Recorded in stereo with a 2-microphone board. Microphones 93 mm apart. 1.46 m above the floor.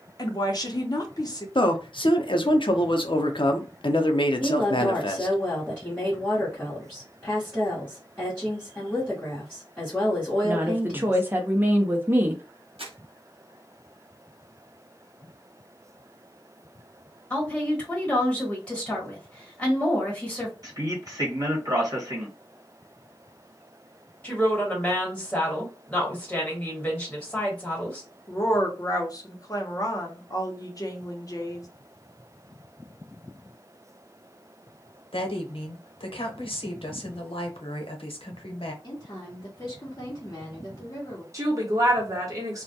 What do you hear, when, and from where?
0.2 s a woman speaking: 45° left (ahead or behind), 0.7 m
1.6 s a man speaking: 60° left (ahead or behind), 0.5 m
4.4 s a woman speaking: 20° left (ahead or behind), 1.0 m
10.4 s a woman speaking: 20° right (ahead or behind), 0.5 m
12.8 s crumpling: 75° right (ahead or behind), 0.8 m
17.3 s a woman speaking: 15° left (ahead or behind), 1.4 m
20.6 s a man speaking: 40° right (ahead or behind), 1.3 m
24.2 s a woman speaking: 15° left (ahead or behind), 1.4 m
28.3 s a woman speaking: 40° left (ahead or behind), 0.7 m
35.1 s a woman speaking: 80° left, 0.8 m
38.8 s a woman speaking: 40° left (ahead or behind), 0.8 m
41.3 s a woman speaking: 35° right (ahead or behind), 1.0 m